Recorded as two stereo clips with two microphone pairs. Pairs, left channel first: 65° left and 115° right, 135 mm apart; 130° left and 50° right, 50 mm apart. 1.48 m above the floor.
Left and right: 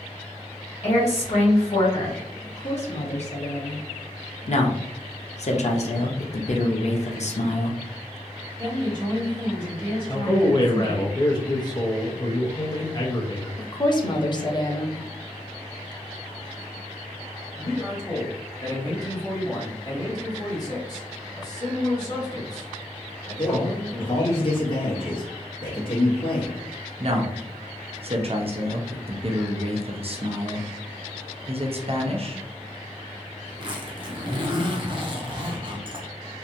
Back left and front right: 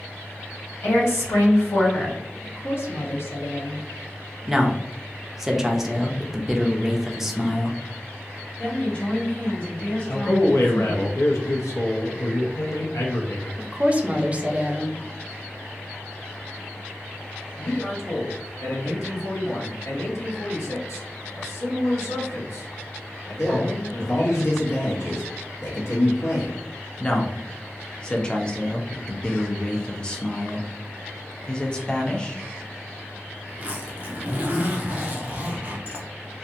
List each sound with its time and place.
0.8 s a woman speaking: 105° left, 1.6 m
2.4 s a woman speaking: 95° left, 0.9 m
4.5 s a man speaking: 35° left, 0.5 m
8.6 s a woman speaking: 165° right, 1.7 m
10.1 s a man speaking: 125° left, 0.8 m
13.6 s a woman speaking: 15° left, 0.6 m
17.6 s a man speaking: 125° left, 1.4 m
23.4 s a man speaking: 115° left, 0.9 m
27.0 s a man speaking: 155° right, 0.6 m
33.5 s a zipper: 85° right, 0.6 m